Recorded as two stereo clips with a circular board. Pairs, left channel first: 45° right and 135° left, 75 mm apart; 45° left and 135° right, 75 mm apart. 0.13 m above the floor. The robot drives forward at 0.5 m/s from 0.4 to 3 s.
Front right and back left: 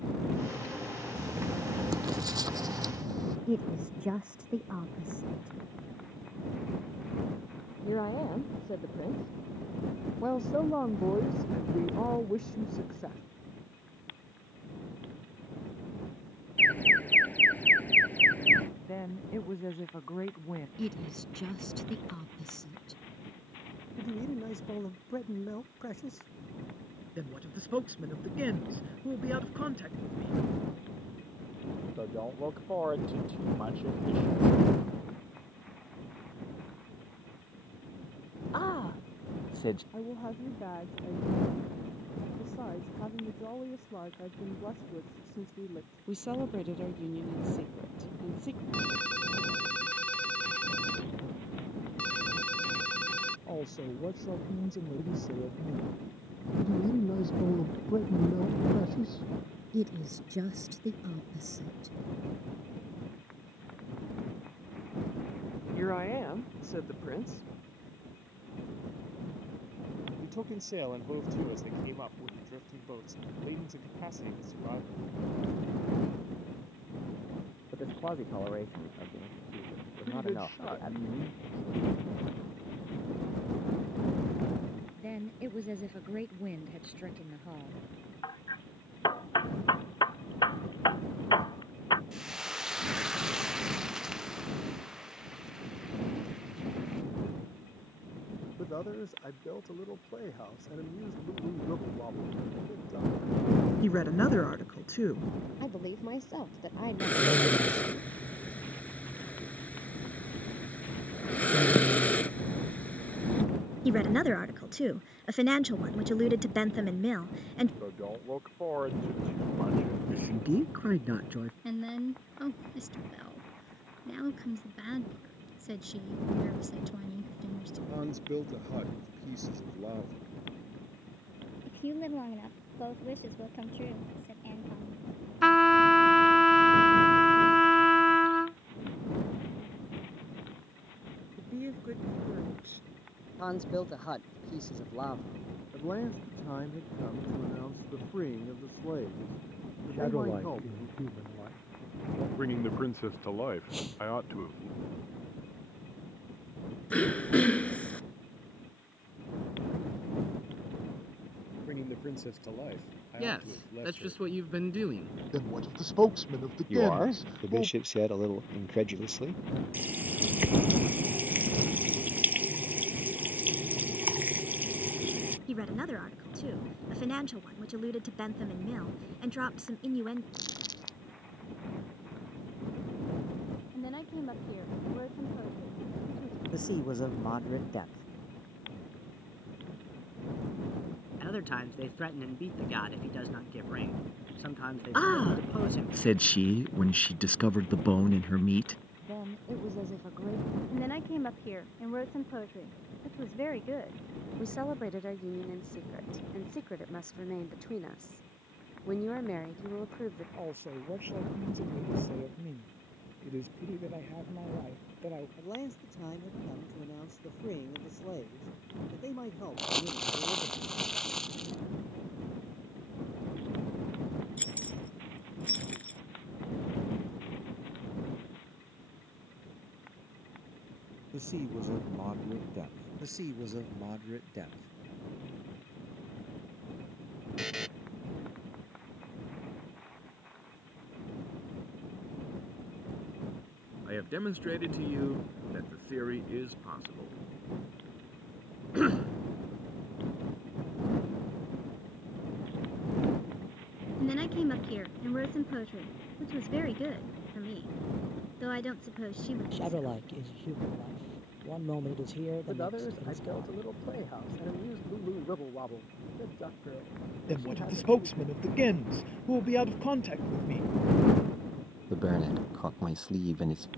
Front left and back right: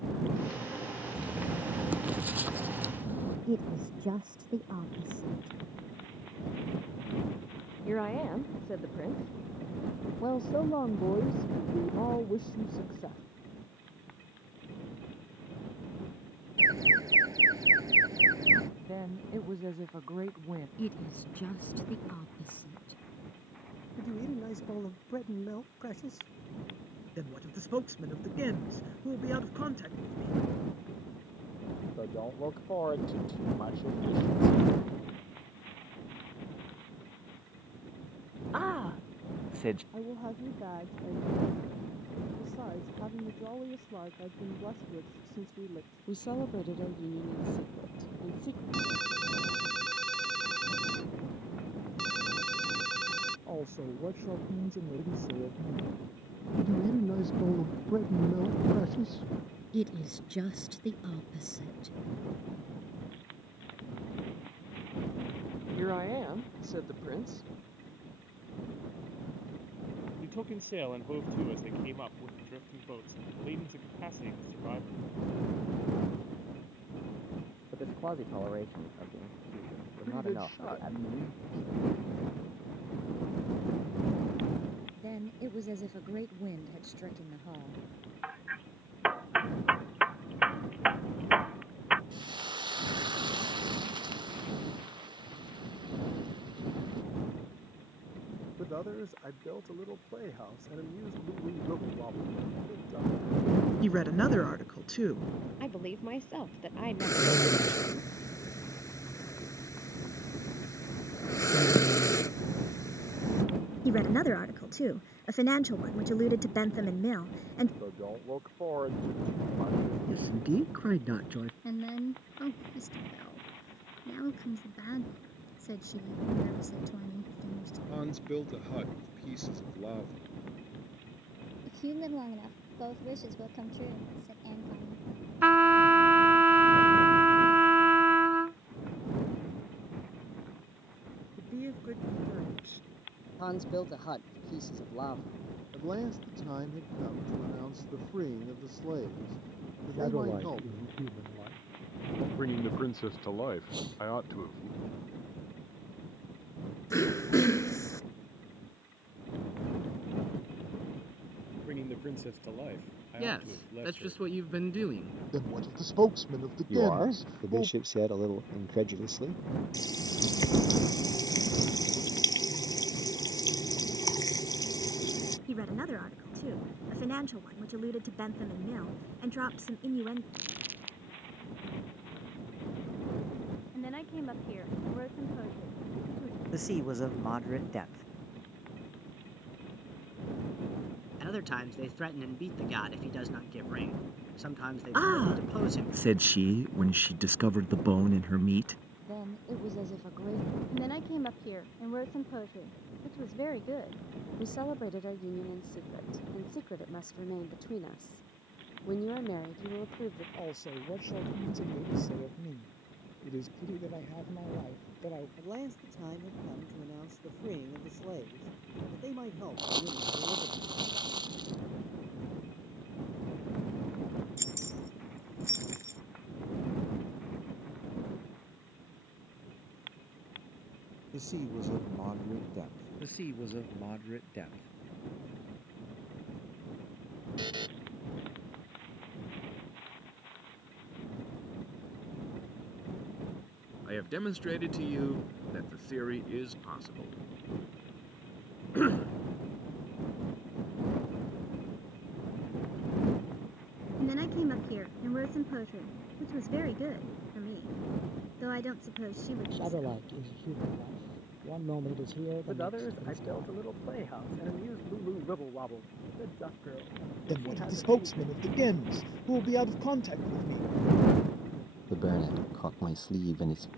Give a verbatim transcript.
It was just the opposite. "Here I am," said the prince. "Well, so long, boys, and we all wish you success." Then it was as if a great wind. It is just the opposite. "Did you eat a nice bowl of bread and milk, Precious?" "Then what of the spokesman of the Gens, who will be out of contact with me?" "So don't look forward to too much of it." "Ah," said "I will have your bags as you. Besides, having the jolliest lark I've been blessed with since we lived. We celebrated our union in secret. In secret. Also, what shall queens and ladies say of me? Did you eat a nice bowl of bread and milk, Precious?" It is just the opposite. "Here I am," said the prince. We took in sail and hove to as they came up with the drifting boats, laden to capacity with survivors. But this quasi-toleration of the institution was not enough for the admin. Then it was as if a great wind had stricken the hall. With others, I built a little playhouse and amused Louis Wibble-Wobble. He read another article, too. I believe myself that I never... He read another article, too, a financial one which alluded to Bentham and Mill, and... So don't look forward to too much. "Yes, indeed," cried Not Joy. And then, oh, Mister Bell. "Now comes the bad part," said she, nervously twining her fingers together. Hans built a hut with pieces of lava. "If you live long enough, both wishes will come true," said Anne calmly. "To be of good courage." Hans built a hut with pieces of lava. At last the time had come to announce the freeing of the slaves. That they might help in human life. Bringing the princess to life, I ought to have... Bringing the princess to life, I yes, ought to have left that's her. Just what you've been doing. Then what of the spokesman of the You Gens? Are? The bishop said a little incredulously. He read another article, too, a financial one which alluded to Bentham and Mill, and dropped some innuendo. And then I came up here and wrote some poetry. The sea was of moderate depth. At other times they threaten and beat the god if he does not give rain. Sometimes they ah, to depose him, said she when she discovered the bone in her meat. Then it was as if a great... And then I came up here and wrote some poetry, which was very good. We celebrated our union in secret, and secret it must remain between us. When you are married, you will approve that... Also, what shall queens and ladies say of me? It is pity that I have my life, that I... At last the time had come to announce the freeing of the slaves, that they might help the women to liberty. The sea was of moderate depth. The sea was of moderate depth. I have demonstrated to you that the theory is possible. And then I came up here and wrote some poetry, which was very good for me. Though I don't suppose she would... Shadow-like is human life. One moment is here, the With others, I built a little playhouse and amused Lulu Wibble-Wobble, the duck girl. Then what of the spokesman of the Gens, who will be out of contact with me? The baronet caught my sleeve in his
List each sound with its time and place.
1.1 s writing: 150° left; by 3.4 s 160° left
3.5 s a woman speaking: 150° right
7.8 s a woman speaking: 30° right
10.2 s a woman speaking: 35° left
16.6 s an alarm: 105° right
18.8 s a woman speaking: 100° right
20.8 s a woman speaking: 30° left
24.0 s a man speaking: straight ahead
27.2 s a man speaking: 170° right
32.0 s a man speaking: 65° left
38.5 s a man speaking: 60° right
39.9 s a woman speaking: 95° right
46.1 s a woman speaking: 55° left
48.7 s a ringtone: 30° right
53.5 s a woman speaking: 75° right
56.6 s a man speaking: 45° right
59.7 s a woman speaking: 145° left
65.7 s a woman speaking: 100° right
70.2 s a man speaking: 165° left
77.7 s a man speaking: 95° right
80.1 s a man speaking: straight ahead
85.0 s a woman speaking: 155° right
88.2 s hammering: 60° right
92.1 s frying: 145° right
98.6 s a man speaking: 80° right
103.8 s a woman speaking: 30° right
105.6 s a woman speaking: 25° right
107.0 s snoring: 15° left
113.8 s a woman speaking: 50° left
117.8 s a man speaking: 150° right
120.1 s a man speaking: 175° left
121.6 s a woman speaking: 50° left
127.9 s a man speaking: 145° left
131.7 s a woman speaking: 100° right
135.4 s a trumpet: 145° right
141.4 s a woman speaking: straight behind
143.4 s a man speaking: 30° left
145.7 s a man speaking: 110° right
149.9 s a man speaking: 110° right
152.4 s a man speaking: 10° left
153.7 s a whoosh: 140° right
156.9 s throat clearing: 20° left
161.7 s a man speaking: 80° right
163.2 s a man speaking: straight behind
165.3 s a man speaking: 145° right
166.7 s a man speaking: 140° right
169.7 s a running tap: 70° left
175.5 s a woman speaking: 155° right
180.3 s crumpling: 70° right
183.7 s a woman speaking: 25° right
186.5 s a man speaking: 45° right
191.2 s a man speaking: 55° right
194.9 s a man speaking: 100° right
199.0 s a woman speaking: 175° right
200.7 s a woman speaking: 15° left
204.4 s a woman speaking: 30° left
210.3 s a woman speaking: 80° left
215.4 s a man speaking: 90° right
219.6 s crumpling: 130° right
224.4 s keys jangling: 110° right
231.1 s a man speaking: 175° right
233.0 s a man speaking: 110° left
237.4 s a buzzer: 140° right
243.8 s a man speaking: 125° left
248.7 s a cough: 75° left
254.0 s a woman speaking: 110° right
259.5 s a man speaking: 135° right
262.5 s a man speaking: 20° right
267.3 s a man speaking: 25° left
271.9 s a man speaking: 55° left